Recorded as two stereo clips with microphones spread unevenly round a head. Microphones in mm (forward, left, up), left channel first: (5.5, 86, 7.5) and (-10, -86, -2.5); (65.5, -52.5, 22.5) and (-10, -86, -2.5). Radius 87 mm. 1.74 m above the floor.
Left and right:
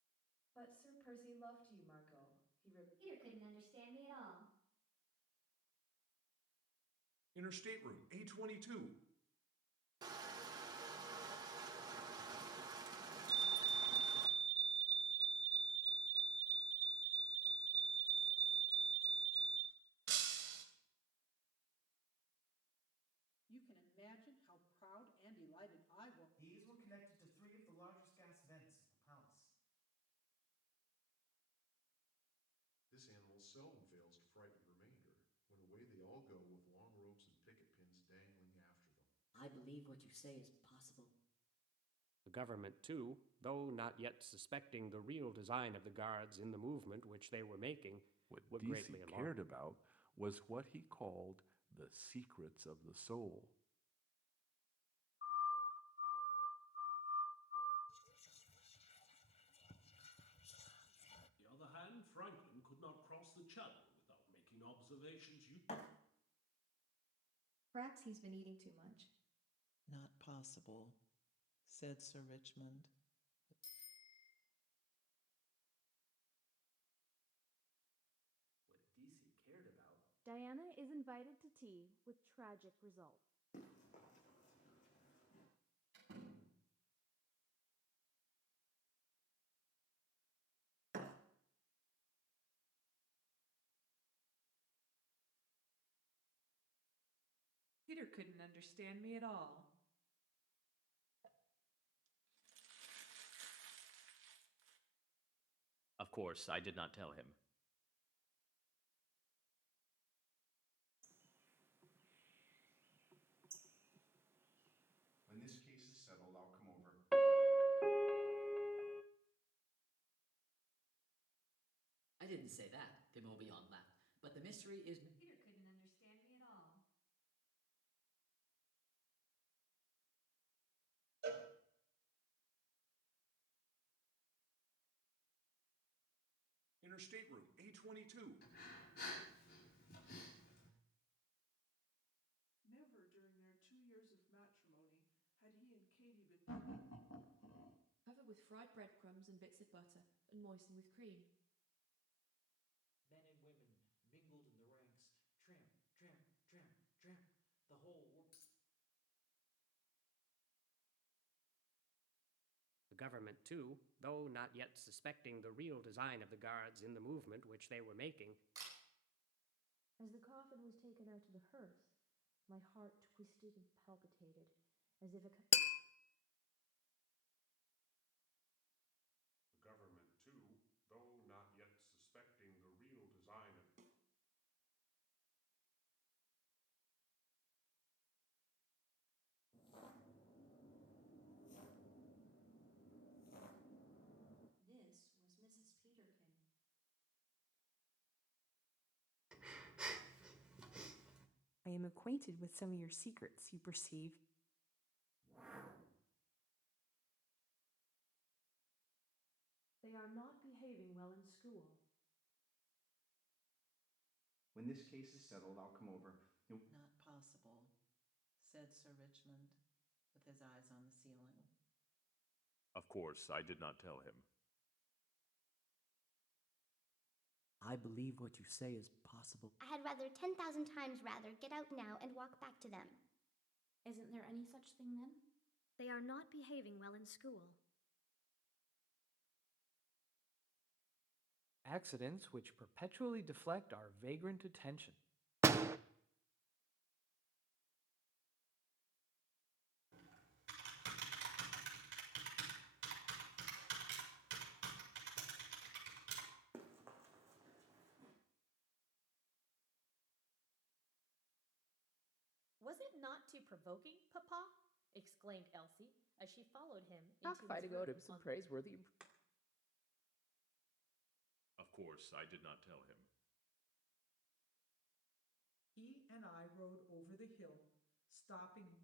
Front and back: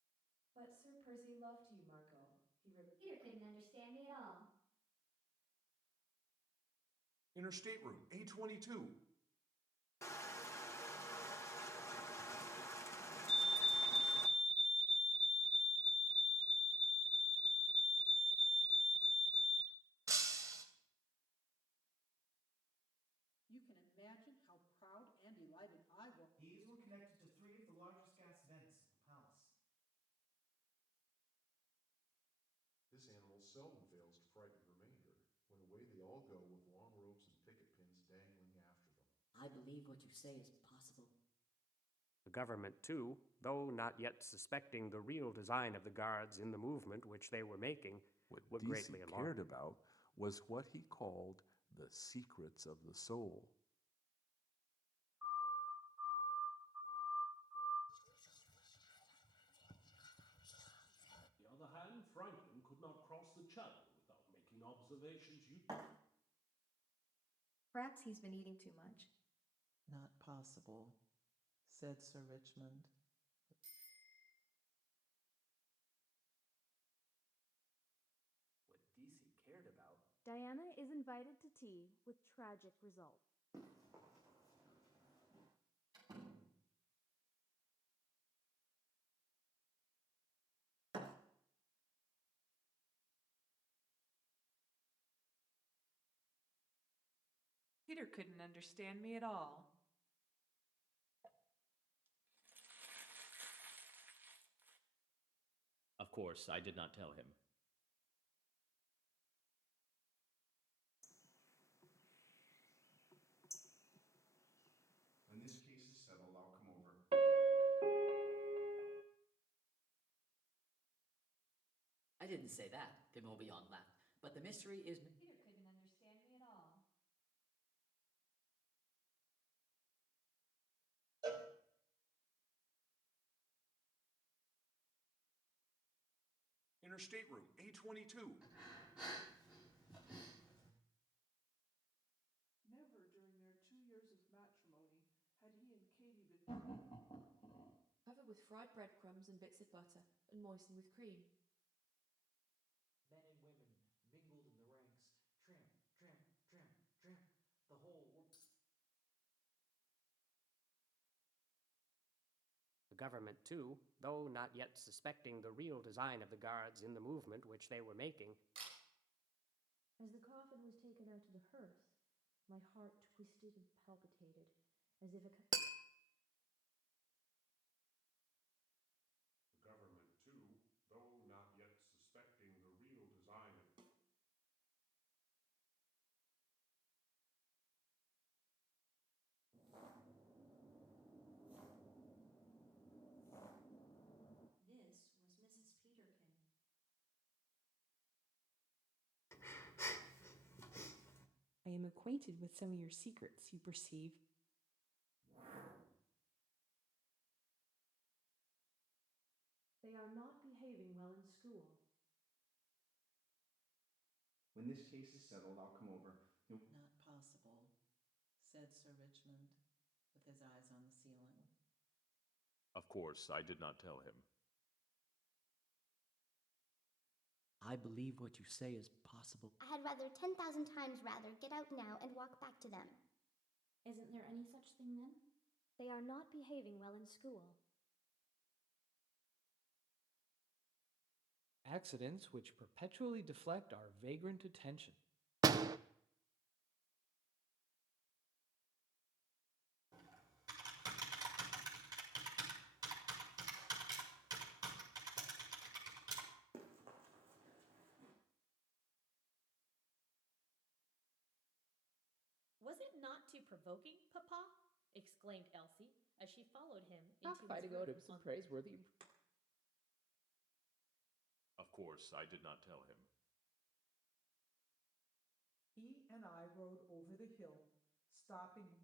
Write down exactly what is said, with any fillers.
But Sir Percy loved you, Marco. He re- Peter couldn't understand me at all. In her stateroom, A twenty-two. You can imagine how proud and delighted I was. These were connected to three of the largest gas vents in the palace. This animal seldom fails to frighten the remainder, when away they all go with long ropes and picket pins dangling after them. I believe what you say is possible. The government, too, though not yet suspecting the real design of the guards in the movement which they were making, what were greatly alarmed. What cared about was what he called the secrets of the soul. On the other hand, Franklin could not cross the channel without making observations. You... Perhaps he's been eating too much. Not possible, said Sir Richmond. What D C cared about. Diana is invited to tea with tragic result. Peter couldn't understand me at all. Of course, I did not tell him. When this case is settled, I'll come over. I didn't say that, de Morbihan laughed. But the mystery is... Peter couldn't understand me at all. In her stateroom, A twenty-two. Never during their two years of matrimony had he and Katie been... Cover with fried breadcrumbs and bits of butter, and moisten with cream. Men and women mingled in the ranks. Tramp, tramp, tramp, tramp. The whole... The government, too, though not yet suspecting the real design of the guards in the movement which they were making. As the coffin was taken out to the hearth, my heart twisted and palpitated, as if a... The government, too, though not yet suspecting the real design of... This was Missus Peterkin. I am acquainted with some of your secrets, you perceive. They are not behaving well in school. When this case is settled, I'll come over. You'll... Not possible, said Sir Richmond, with his eyes on the ceiling. Of course, I did not tell him. I believe what you say is possible. I had rather ten thousand times rather get out now and walk back to them. Isn't there any such thing then? They are not behaving well in school. Accidents which perpetually deflect our vagrant attention. Was it not too provoking, Papa? Exclaimed Elsie, as she followed him into his room. Him some praiseworthy. Of course, I did not tell him. He and I rode over the hill, stopping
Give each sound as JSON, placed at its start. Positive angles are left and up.
{"t": 0.6, "sound": "a woman speaking", "azimuth_deg": 165, "distance_m": 9.0}
{"t": 3.0, "sound": "a woman speaking", "azimuth_deg": -155, "distance_m": 9.0}
{"t": 7.3, "sound": "a man speaking", "azimuth_deg": -115, "distance_m": 2.5}
{"t": 10.0, "sound": "crushing", "azimuth_deg": -25, "distance_m": 2.5}
{"t": 13.3, "sound": "a fire alarm", "azimuth_deg": -60, "distance_m": 2.0}
{"t": 20.1, "sound": "breaking glass", "azimuth_deg": -100, "distance_m": 3.0}
{"t": 23.5, "sound": "a woman speaking", "azimuth_deg": 25, "distance_m": 3.5}
{"t": 26.4, "sound": "a man speaking", "azimuth_deg": 160, "distance_m": 8.5}
{"t": 32.9, "sound": "a man speaking", "azimuth_deg": 100, "distance_m": 6.0}
{"t": 39.3, "sound": "a man speaking", "azimuth_deg": 30, "distance_m": 3.5}
{"t": 42.3, "sound": "a man speaking", "azimuth_deg": -30, "distance_m": 0.7}
{"t": 48.3, "sound": "a man speaking", "azimuth_deg": -15, "distance_m": 0.7}
{"t": 55.2, "sound": "a siren", "azimuth_deg": 115, "distance_m": 7.5}
{"t": 57.9, "sound": "whispering", "azimuth_deg": 35, "distance_m": 0.9}
{"t": 61.4, "sound": "a man speaking", "azimuth_deg": 95, "distance_m": 2.5}
{"t": 65.7, "sound": "a thud", "azimuth_deg": 130, "distance_m": 3.5}
{"t": 67.7, "sound": "a woman speaking", "azimuth_deg": -40, "distance_m": 2.5}
{"t": 69.9, "sound": "a woman speaking", "azimuth_deg": 130, "distance_m": 0.9}
{"t": 73.6, "sound": "a bicycle bell", "azimuth_deg": 145, "distance_m": 5.0}
{"t": 78.7, "sound": "a man speaking", "azimuth_deg": -90, "distance_m": 6.0}
{"t": 80.2, "sound": "a woman speaking", "azimuth_deg": -15, "distance_m": 0.5}
{"t": 83.5, "sound": "running footsteps", "azimuth_deg": 130, "distance_m": 6.0}
{"t": 85.9, "sound": "a door slam", "azimuth_deg": -120, "distance_m": 9.5}
{"t": 90.9, "sound": "a thud", "azimuth_deg": -135, "distance_m": 3.5}
{"t": 97.9, "sound": "a woman speaking", "azimuth_deg": -65, "distance_m": 2.0}
{"t": 101.2, "sound": "crumpling", "azimuth_deg": -85, "distance_m": 2.0}
{"t": 106.0, "sound": "a man speaking", "azimuth_deg": 180, "distance_m": 0.6}
{"t": 111.0, "sound": "a bird", "azimuth_deg": -15, "distance_m": 0.7}
{"t": 115.3, "sound": "a man speaking", "azimuth_deg": 180, "distance_m": 9.5}
{"t": 117.1, "sound": "a piano", "azimuth_deg": 170, "distance_m": 1.1}
{"t": 122.2, "sound": "a man speaking", "azimuth_deg": -85, "distance_m": 4.5}
{"t": 125.2, "sound": "a woman speaking", "azimuth_deg": 80, "distance_m": 8.0}
{"t": 131.2, "sound": "a cowbell", "azimuth_deg": -120, "distance_m": 5.0}
{"t": 136.8, "sound": "a man speaking", "azimuth_deg": -65, "distance_m": 3.0}
{"t": 138.4, "sound": "breathing", "azimuth_deg": 120, "distance_m": 5.5}
{"t": 142.6, "sound": "a woman speaking", "azimuth_deg": 100, "distance_m": 3.5}
{"t": 146.5, "sound": "laughter", "azimuth_deg": 70, "distance_m": 3.5}
{"t": 148.1, "sound": "a woman speaking", "azimuth_deg": -115, "distance_m": 1.8}
{"t": 153.1, "sound": "a man speaking", "azimuth_deg": 130, "distance_m": 5.5}
{"t": 158.3, "sound": "a dropped coin", "azimuth_deg": 55, "distance_m": 4.5}
{"t": 162.9, "sound": "a man speaking", "azimuth_deg": -110, "distance_m": 0.8}
{"t": 168.6, "sound": "a camera shutter", "azimuth_deg": -165, "distance_m": 9.0}
{"t": 170.0, "sound": "a woman speaking", "azimuth_deg": -165, "distance_m": 1.6}
{"t": 175.5, "sound": "tapping", "azimuth_deg": 140, "distance_m": 0.7}
{"t": 179.5, "sound": "a man speaking", "azimuth_deg": 170, "distance_m": 6.5}
{"t": 183.8, "sound": "a snare drum", "azimuth_deg": -140, "distance_m": 3.0}
{"t": 189.5, "sound": "footsteps", "azimuth_deg": 145, "distance_m": 4.0}
{"t": 194.6, "sound": "a woman speaking", "azimuth_deg": -160, "distance_m": 5.5}
{"t": 199.3, "sound": "breathing", "azimuth_deg": -10, "distance_m": 2.0}
{"t": 201.7, "sound": "a woman speaking", "azimuth_deg": 160, "distance_m": 0.8}
{"t": 205.2, "sound": "a whoosh", "azimuth_deg": 180, "distance_m": 3.0}
{"t": 209.8, "sound": "a woman speaking", "azimuth_deg": 145, "distance_m": 2.0}
{"t": 214.6, "sound": "a man speaking", "azimuth_deg": 180, "distance_m": 3.0}
{"t": 216.7, "sound": "a woman speaking", "azimuth_deg": 180, "distance_m": 3.0}
{"t": 222.8, "sound": "a man speaking", "azimuth_deg": 15, "distance_m": 0.5}
{"t": 227.6, "sound": "a man speaking", "azimuth_deg": 40, "distance_m": 0.6}
{"t": 229.6, "sound": "a woman speaking", "azimuth_deg": 0, "distance_m": 1.4}
{"t": 233.8, "sound": "a woman speaking", "azimuth_deg": 175, "distance_m": 2.5}
{"t": 235.8, "sound": "a woman speaking", "azimuth_deg": 70, "distance_m": 0.8}
{"t": 241.7, "sound": "a man speaking", "azimuth_deg": -175, "distance_m": 0.7}
{"t": 245.4, "sound": "a door slam", "azimuth_deg": -160, "distance_m": 0.6}
{"t": 249.9, "sound": "typing on a keyboard", "azimuth_deg": -120, "distance_m": 6.5}
{"t": 256.5, "sound": "running footsteps", "azimuth_deg": -175, "distance_m": 4.5}
{"t": 262.6, "sound": "a woman speaking", "azimuth_deg": -165, "distance_m": 1.4}
{"t": 267.2, "sound": "a woman speaking", "azimuth_deg": 150, "distance_m": 0.5}
{"t": 269.0, "sound": "chopping", "azimuth_deg": 180, "distance_m": 2.0}
{"t": 271.6, "sound": "a man speaking", "azimuth_deg": -115, "distance_m": 1.3}
{"t": 275.8, "sound": "a woman speaking", "azimuth_deg": 105, "distance_m": 3.5}